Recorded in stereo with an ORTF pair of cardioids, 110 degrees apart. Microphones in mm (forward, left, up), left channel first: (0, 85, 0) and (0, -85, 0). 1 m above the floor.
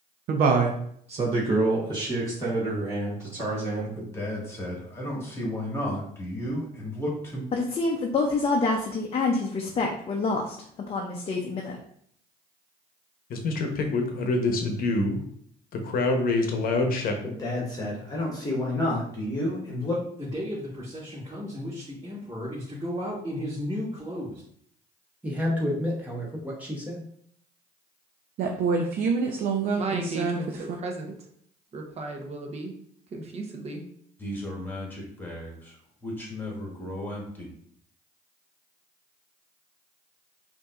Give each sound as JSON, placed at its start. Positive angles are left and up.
{"t": 0.3, "sound": "a man speaking", "azimuth_deg": -65, "distance_m": 0.7}
{"t": 4.0, "sound": "a man speaking", "azimuth_deg": 15, "distance_m": 1.6}
{"t": 7.5, "sound": "a woman speaking", "azimuth_deg": 35, "distance_m": 0.6}
{"t": 13.3, "sound": "a man speaking", "azimuth_deg": 60, "distance_m": 0.9}
{"t": 17.2, "sound": "a man speaking", "azimuth_deg": 25, "distance_m": 1.1}
{"t": 20.2, "sound": "a man speaking", "azimuth_deg": -25, "distance_m": 2.0}
{"t": 25.2, "sound": "a man speaking", "azimuth_deg": -10, "distance_m": 0.9}
{"t": 28.4, "sound": "a woman speaking", "azimuth_deg": -60, "distance_m": 0.5}
{"t": 29.8, "sound": "a woman speaking", "azimuth_deg": -40, "distance_m": 0.8}
{"t": 34.2, "sound": "a man speaking", "azimuth_deg": 10, "distance_m": 1.5}